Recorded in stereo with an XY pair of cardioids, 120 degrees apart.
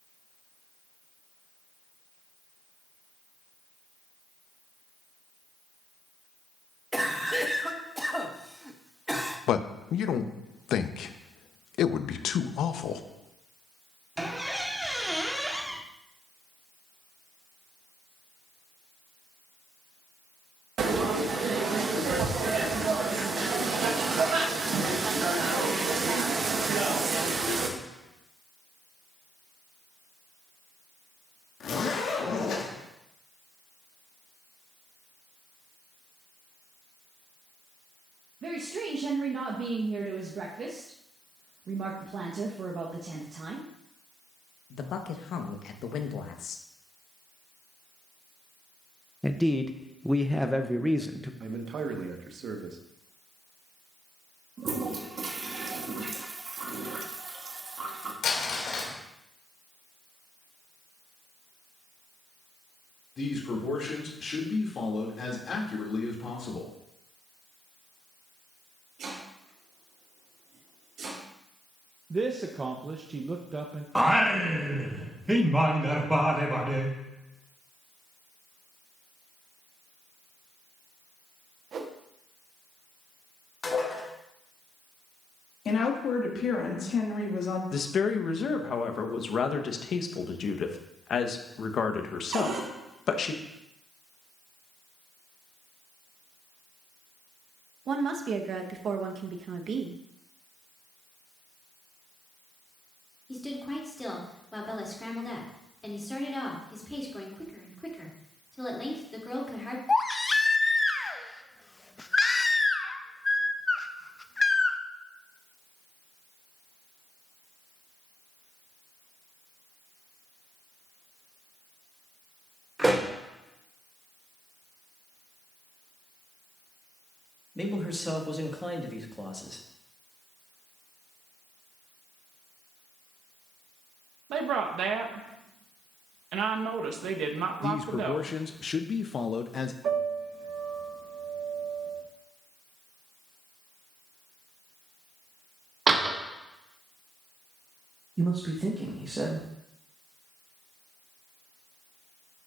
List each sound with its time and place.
6.9 s a cough: 5° right, 1.4 m
9.5 s a man speaking: 60° left, 0.7 m
14.2 s a squeak: 10° right, 1.2 m
20.8 s frying: 65° right, 1.2 m
31.6 s a zipper: 65° left, 2.0 m
38.4 s a woman speaking: 50° right, 1.1 m
44.7 s a man speaking: 65° left, 1.1 m
49.2 s a man speaking: straight ahead, 0.6 m
51.4 s a man speaking: 55° right, 1.2 m
54.6 s a toilet flushing: 45° right, 1.7 m
58.2 s crumpling: 60° left, 2.5 m
63.2 s a man speaking: 40° left, 2.5 m
69.0 s chopping: 65° right, 3 m
72.1 s a man speaking: 30° right, 0.7 m
74.0 s singing: 5° right, 1.2 m
81.7 s a whoosh: 50° right, 1.0 m
83.6 s dishes clattering: 30° left, 2.0 m
85.7 s a woman speaking: 55° left, 1.7 m
87.7 s a woman speaking: 45° left, 1.0 m
92.3 s a cupboard door: 70° right, 1.5 m
97.9 s a woman speaking: 55° right, 1.0 m
103.3 s a woman speaking: 5° left, 2.5 m
109.9 s a baby crying: 15° left, 0.6 m
122.8 s a pop: 20° right, 3.5 m
127.5 s a man speaking: 5° left, 1.7 m
134.3 s a woman speaking: 70° right, 1.1 m
137.6 s a man speaking: 35° left, 0.5 m
139.8 s a piano: 70° right, 4 m
145.9 s a door slam: 35° right, 1.5 m
148.2 s a man speaking: 25° right, 1.2 m